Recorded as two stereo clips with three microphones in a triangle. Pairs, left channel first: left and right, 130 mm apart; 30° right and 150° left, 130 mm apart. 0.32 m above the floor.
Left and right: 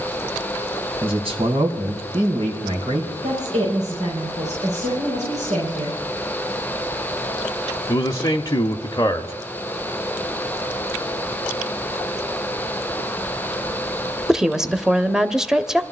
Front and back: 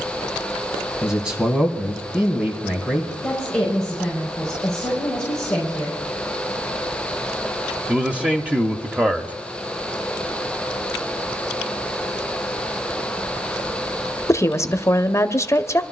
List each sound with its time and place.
1.0 s a man speaking: 125° right, 3 m
3.2 s a woman speaking: 115° right, 4.5 m
7.9 s a man speaking: 80° left, 0.9 m
14.3 s a woman speaking: 10° right, 0.9 m